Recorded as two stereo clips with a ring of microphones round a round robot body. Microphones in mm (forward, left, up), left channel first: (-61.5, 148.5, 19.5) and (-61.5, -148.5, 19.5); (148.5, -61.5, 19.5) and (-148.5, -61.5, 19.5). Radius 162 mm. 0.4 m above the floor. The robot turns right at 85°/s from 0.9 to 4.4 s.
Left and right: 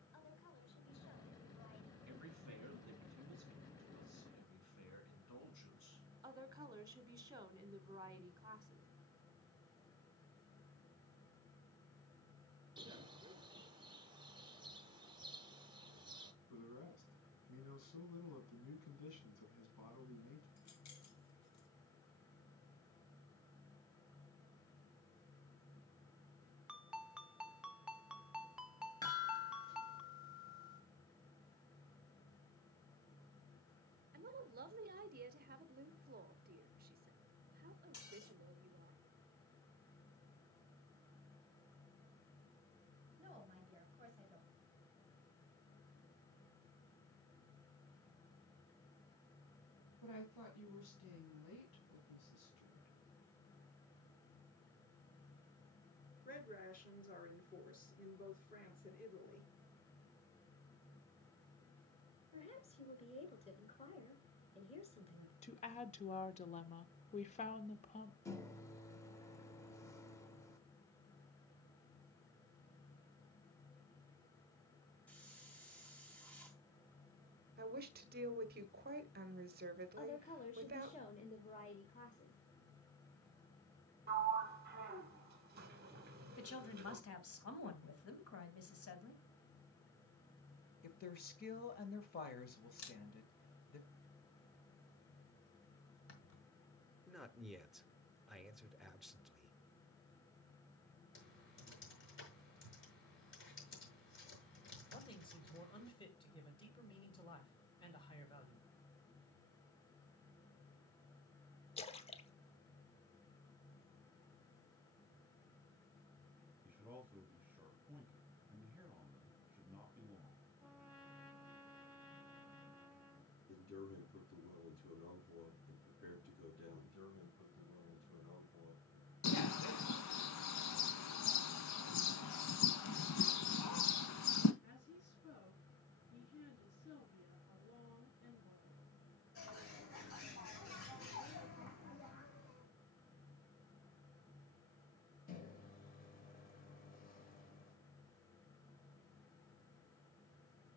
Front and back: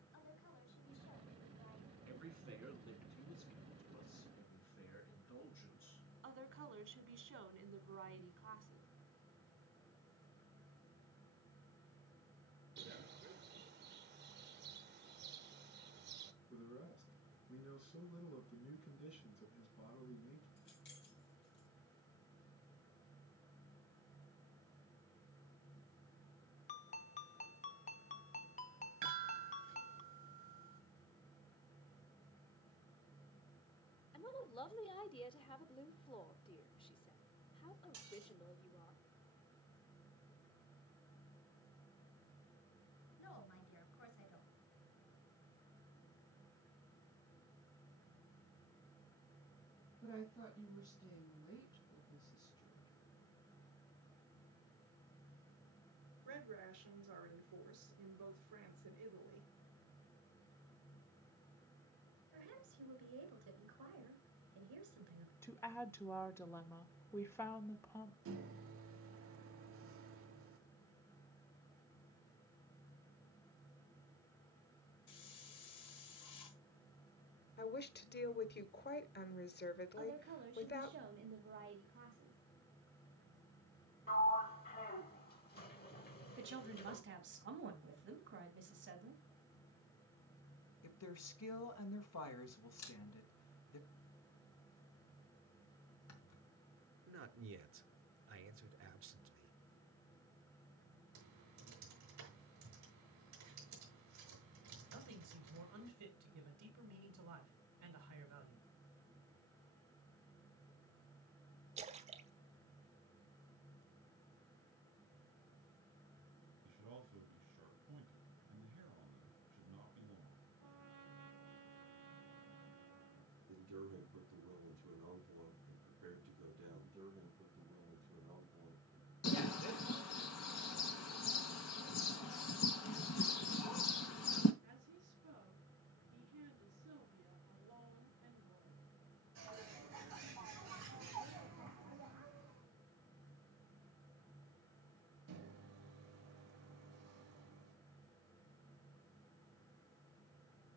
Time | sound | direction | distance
0.1 | a woman speaking | 50° left | 2.5 m
2.1 | a man speaking | 145° right | 4 m
6.2 | a woman speaking | 160° right | 1.8 m
12.8 | a bird | 155° right | 1.1 m
16.5 | a man speaking | 70° left | 4.5 m
20.6 | keys jangling | 55° left | 1.8 m
26.7 | a ringtone | 10° right | 0.5 m
29.0 | a chime | 165° left | 5 m
34.1 | a woman speaking | 60° right | 0.9 m
37.9 | dishes clattering | 130° left | 7 m
43.2 | a woman speaking | 20° right | 3 m
50.0 | a woman speaking | 80° left | 3 m
56.2 | a woman speaking | 150° left | 5 m
62.3 | a woman speaking | 160° left | 4.5 m
65.4 | a woman speaking | 70° left | 0.8 m
68.2 | a microwave | 165° left | 1.1 m
75.1 | a hiss | 5° left | 1.4 m
77.6 | a woman speaking | 45° right | 1.1 m
80.0 | a woman speaking | 145° left | 1.7 m
84.1 | a sliding door | 45° right | 1.3 m
86.4 | a woman speaking | 125° left | 3 m
90.8 | a woman speaking | 30° left | 1.6 m
92.8 | a camera shutter | 40° left | 2 m
97.1 | a man speaking | straight behind | 1.1 m
101.2 | typing on a keyboard | 140° left | 6.5 m
104.9 | a man speaking | 160° left | 3 m
111.8 | a splash | 140° left | 1.1 m
116.7 | a man speaking | 175° right | 2.5 m
120.6 | a trumpet | straight behind | 3.5 m
123.5 | a man speaking | 140° left | 5 m
126.7 | a man speaking | 100° left | 2.5 m
129.2 | a bird | 50° left | 0.8 m
134.6 | a woman speaking | 140° left | 6 m
139.3 | a bird | 135° left | 5.5 m
145.3 | a microwave | 150° left | 1.4 m